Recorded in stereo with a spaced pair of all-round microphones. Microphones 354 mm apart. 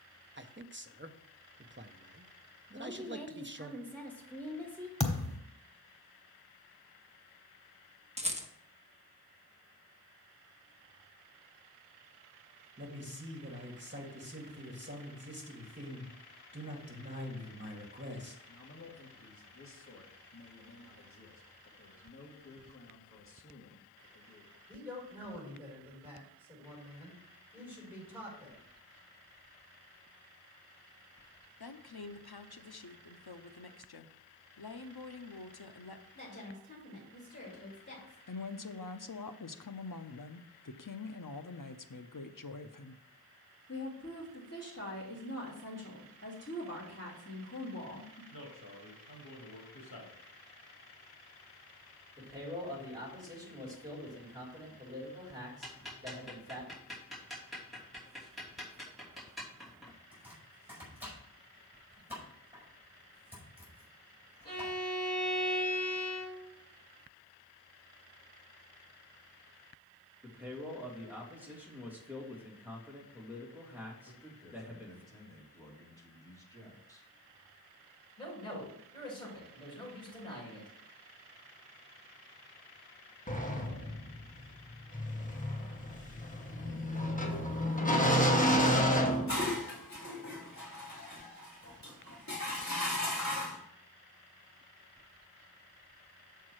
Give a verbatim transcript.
I think, sir, replied Meg, that I should like to be shown. Common sense free, Missy? Let me see that I excite the sympathy of some existing thing. Do not deny me my request. Nominal entities of this sort may or may not exist, but there is no good ground for assuming that they do. We don't know any better than that, said one man. You should be taught better. Then clean the pouch of the sheep and fill with the mixture. Lay in boiling water and let... That generous temperament was stirred to its depths. And when Sir Lancelot was come among them, the king and all the knights made great joy of him. We have proved that fish dye is not essential, as two of our cats in Cornwall. No, Charlie, I'm going to work this out. The payroll of the opposition was filled with incompetent political hacks that had been fat. The payroll of the opposition was filled with incompetent political hacks that had been attempted plug into these jacks. No, no, you're a serpent. There's no use denying it.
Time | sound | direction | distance
0.4 | a man speaking | 30° right (ahead or behind) | 0.7 m
2.8 | a woman speaking | 5° left (ahead or behind) | 1.7 m
5.0 | a thud | 15° left (ahead or behind) | 1.1 m
8.2 | a rattle | 15° right (ahead or behind) | 0.9 m
12.8 | a man speaking | 30° right (ahead or behind) | 2 m
18.4 | a man speaking | 35° left (ahead or behind) | 2 m
24.7 | a man speaking | 5° right (ahead or behind) | 4.5 m
31.6 | a woman speaking | 80° left | 0.7 m
36.1 | a woman speaking | 30° left (ahead or behind) | 4.5 m
38.3 | a woman speaking | 60° left (ahead or behind) | 0.7 m
43.7 | a woman speaking | 40° left (ahead or behind) | 3 m
48.3 | a man speaking | 80° left | 2 m
52.2 | a man speaking | 10° right (ahead or behind) | 3.5 m
55.6 | ticking | centre (ahead or behind) | 3 m
60.1 | chopping | 5° right (ahead or behind) | 5 m
64.5 | a violin | 25° left (ahead or behind) | 3 m
70.2 | a man speaking | 5° right (ahead or behind) | 2 m
74.0 | a man speaking | 10° left (ahead or behind) | 3 m
78.2 | a man speaking | 15° left (ahead or behind) | 5.5 m
83.3 | a sliding door | 20° left (ahead or behind) | 1.2 m
89.1 | dishes clattering | 45° left (ahead or behind) | 2.5 m